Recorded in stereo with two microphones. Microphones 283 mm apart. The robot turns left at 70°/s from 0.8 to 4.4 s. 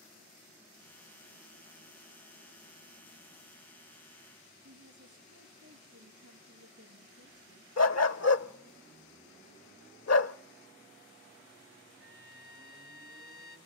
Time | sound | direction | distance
4.6 | a woman speaking | 55° right (ahead or behind) | 8 m
7.8 | a dog barking | 60° left (ahead or behind) | 0.6 m
12.0 | a trumpet | 50° right (ahead or behind) | 2 m